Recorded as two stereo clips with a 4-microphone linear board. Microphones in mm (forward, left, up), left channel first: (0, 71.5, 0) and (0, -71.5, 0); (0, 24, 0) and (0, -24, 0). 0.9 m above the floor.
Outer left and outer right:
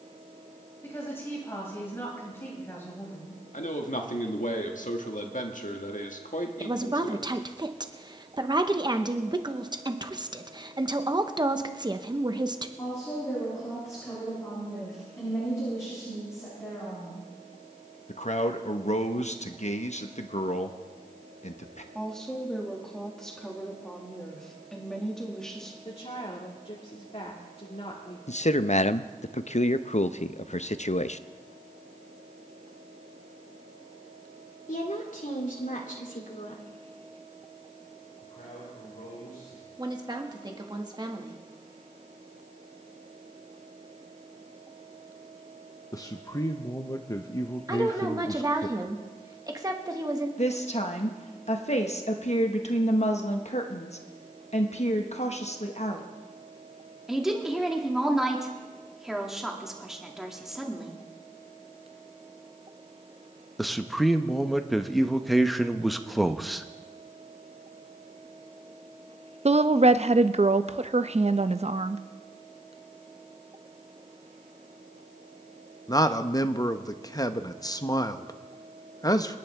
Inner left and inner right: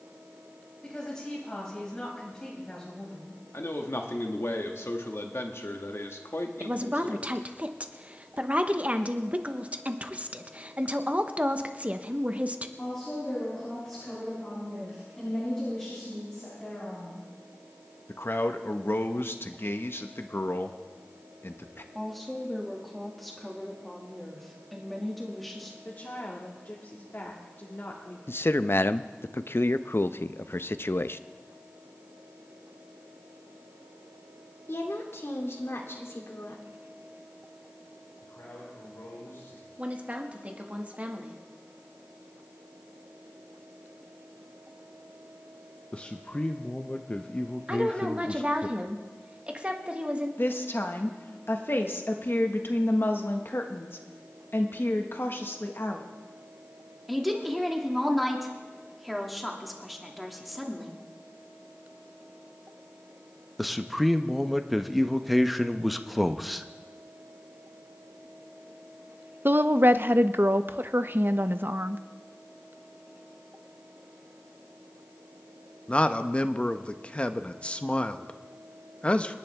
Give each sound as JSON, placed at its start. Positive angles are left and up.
{"t": 0.8, "sound": "a woman speaking", "side_deg": 15, "distance_m": 5.5}
{"t": 3.5, "sound": "a man speaking", "side_deg": 70, "distance_m": 1.6}
{"t": 6.6, "sound": "a woman speaking", "side_deg": -30, "distance_m": 0.8}
{"t": 12.8, "sound": "a woman speaking", "side_deg": 20, "distance_m": 8.0}
{"t": 18.1, "sound": "a man speaking", "side_deg": 55, "distance_m": 1.0}
{"t": 21.9, "sound": "a woman speaking", "side_deg": 5, "distance_m": 1.9}
{"t": 25.9, "sound": "a woman speaking", "side_deg": 45, "distance_m": 1.9}
{"t": 28.3, "sound": "a man speaking", "side_deg": 55, "distance_m": 0.5}
{"t": 34.7, "sound": "a woman speaking", "side_deg": 70, "distance_m": 2.5}
{"t": 38.2, "sound": "a man speaking", "side_deg": 80, "distance_m": 5.5}
{"t": 39.8, "sound": "a woman speaking", "side_deg": -30, "distance_m": 1.5}
{"t": 45.9, "sound": "a man speaking", "side_deg": 25, "distance_m": 0.6}
{"t": 47.7, "sound": "a woman speaking", "side_deg": -25, "distance_m": 1.4}
{"t": 50.4, "sound": "a woman speaking", "side_deg": 50, "distance_m": 1.4}
{"t": 57.1, "sound": "a woman speaking", "side_deg": -5, "distance_m": 2.0}
{"t": 63.6, "sound": "a man speaking", "side_deg": 0, "distance_m": 0.7}
{"t": 69.5, "sound": "a woman speaking", "side_deg": -50, "distance_m": 0.6}
{"t": 75.9, "sound": "a man speaking", "side_deg": 25, "distance_m": 0.7}